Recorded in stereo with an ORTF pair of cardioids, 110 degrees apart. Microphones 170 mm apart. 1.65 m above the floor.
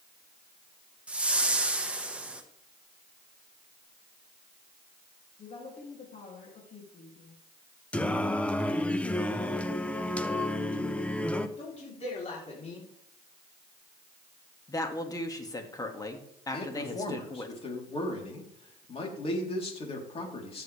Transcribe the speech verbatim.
Developing the power of youth leading. Don't you dare laugh at me. That will do, she said curtly, after and they had stood with. If there were any, might lay this to their property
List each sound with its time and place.
1.1 s a whoosh: 5° right, 1.6 m
5.4 s a woman speaking: 45° left, 3 m
7.9 s singing: 10° left, 0.9 m
11.6 s a man speaking: 40° left, 4 m
14.7 s a woman speaking: 20° left, 2.5 m
16.5 s a man speaking: 35° left, 4 m